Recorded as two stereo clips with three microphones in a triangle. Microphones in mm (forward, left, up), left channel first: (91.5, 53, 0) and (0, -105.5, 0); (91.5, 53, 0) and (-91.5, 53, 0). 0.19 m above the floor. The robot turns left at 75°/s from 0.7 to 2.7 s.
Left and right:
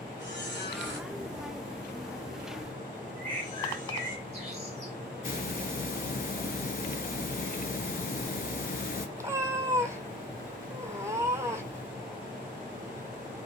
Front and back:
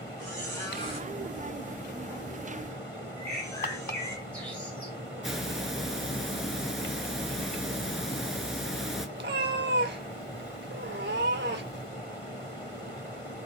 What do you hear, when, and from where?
0.2 s a squeak: 75° left, 2.5 m; by 4.2 s 75° right, 2.5 m
3.2 s a bird: 80° right, 1.8 m
5.2 s a hiss: 90° left, 0.7 m
9.2 s a cat meowing: 165° left, 0.6 m